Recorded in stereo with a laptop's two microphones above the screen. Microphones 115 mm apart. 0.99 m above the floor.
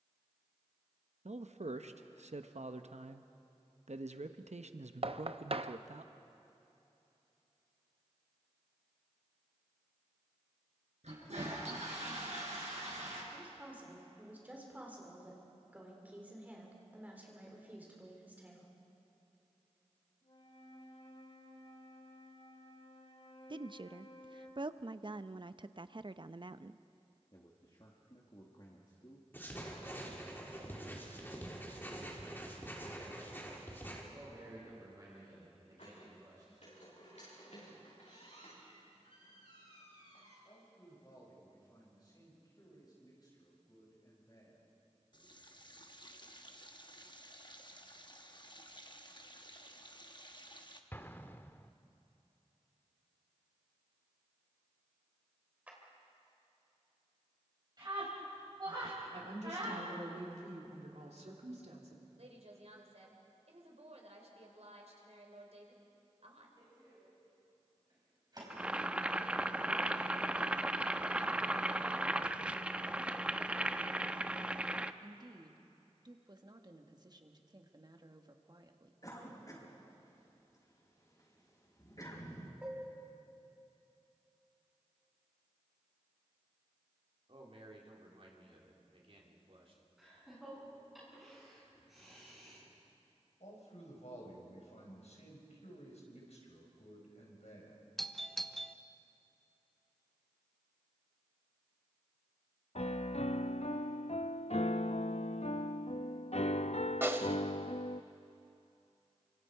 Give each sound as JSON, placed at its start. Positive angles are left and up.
{"t": 1.2, "sound": "a man speaking", "side_deg": -80, "distance_m": 0.8}
{"t": 5.0, "sound": "knocking", "side_deg": -55, "distance_m": 0.6}
{"t": 11.0, "sound": "a toilet flushing", "side_deg": -80, "distance_m": 5.5}
{"t": 13.3, "sound": "a woman speaking", "side_deg": -15, "distance_m": 3.0}
{"t": 20.2, "sound": "a flute", "side_deg": 55, "distance_m": 5.5}
{"t": 23.5, "sound": "a woman speaking", "side_deg": -45, "distance_m": 0.7}
{"t": 27.3, "sound": "a man speaking", "side_deg": 40, "distance_m": 2.5}
{"t": 29.3, "sound": "writing", "side_deg": 20, "distance_m": 2.5}
{"t": 34.1, "sound": "a man speaking", "side_deg": -35, "distance_m": 3.5}
{"t": 35.8, "sound": "a squeak", "side_deg": 70, "distance_m": 8.0}
{"t": 40.5, "sound": "a man speaking", "side_deg": 40, "distance_m": 5.5}
{"t": 45.1, "sound": "a running tap", "side_deg": 40, "distance_m": 0.9}
{"t": 50.9, "sound": "an explosion", "side_deg": 15, "distance_m": 0.9}
{"t": 55.7, "sound": "a clap", "side_deg": -10, "distance_m": 2.5}
{"t": 57.8, "sound": "a scream", "side_deg": -40, "distance_m": 4.5}
{"t": 59.1, "sound": "a woman speaking", "side_deg": -75, "distance_m": 3.5}
{"t": 62.2, "sound": "a woman speaking", "side_deg": -70, "distance_m": 4.5}
{"t": 66.6, "sound": "a door slam", "side_deg": -35, "distance_m": 4.5}
{"t": 68.5, "sound": "boiling", "side_deg": -10, "distance_m": 0.7}
{"t": 75.0, "sound": "a woman speaking", "side_deg": -40, "distance_m": 1.8}
{"t": 79.0, "sound": "a cough", "side_deg": 30, "distance_m": 5.0}
{"t": 82.6, "sound": "dishes clattering", "side_deg": -10, "distance_m": 5.0}
{"t": 87.3, "sound": "a man speaking", "side_deg": -55, "distance_m": 3.0}
{"t": 90.0, "sound": "laughter", "side_deg": 0, "distance_m": 9.5}
{"t": 93.4, "sound": "a man speaking", "side_deg": 75, "distance_m": 5.0}
{"t": 98.0, "sound": "a doorbell", "side_deg": 5, "distance_m": 0.8}
{"t": 102.8, "sound": "a piano", "side_deg": 65, "distance_m": 0.5}
{"t": 107.0, "sound": "a snare drum", "side_deg": -20, "distance_m": 1.3}